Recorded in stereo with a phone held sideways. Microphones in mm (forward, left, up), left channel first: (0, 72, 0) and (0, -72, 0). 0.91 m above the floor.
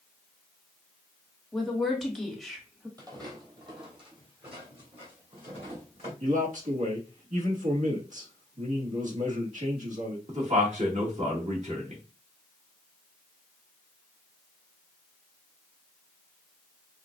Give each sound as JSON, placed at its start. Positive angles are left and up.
{"t": 1.5, "sound": "a woman speaking", "side_deg": 0, "distance_m": 1.8}
{"t": 3.0, "sound": "footsteps", "side_deg": -25, "distance_m": 1.6}
{"t": 6.2, "sound": "a man speaking", "side_deg": -60, "distance_m": 1.4}
{"t": 10.3, "sound": "a man speaking", "side_deg": -50, "distance_m": 1.9}